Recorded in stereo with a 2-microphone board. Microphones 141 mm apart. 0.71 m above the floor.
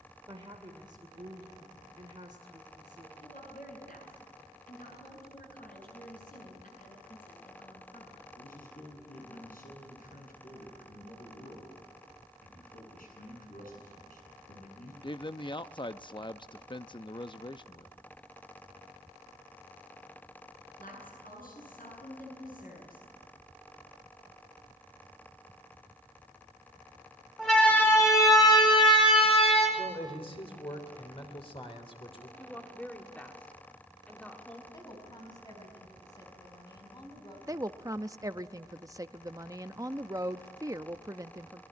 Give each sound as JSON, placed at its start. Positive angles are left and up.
{"t": 0.3, "sound": "a woman speaking", "side_deg": -35, "distance_m": 2.5}
{"t": 3.2, "sound": "a woman speaking", "side_deg": 70, "distance_m": 8.0}
{"t": 8.3, "sound": "a man speaking", "side_deg": 80, "distance_m": 8.0}
{"t": 15.0, "sound": "a man speaking", "side_deg": 35, "distance_m": 0.6}
{"t": 20.8, "sound": "a woman speaking", "side_deg": 80, "distance_m": 9.0}
{"t": 27.4, "sound": "a siren", "side_deg": 0, "distance_m": 3.0}
{"t": 29.8, "sound": "a man speaking", "side_deg": 40, "distance_m": 3.5}
{"t": 32.4, "sound": "a woman speaking", "side_deg": 10, "distance_m": 2.0}
{"t": 34.7, "sound": "a woman speaking", "side_deg": 30, "distance_m": 5.5}
{"t": 37.5, "sound": "a woman speaking", "side_deg": -25, "distance_m": 0.6}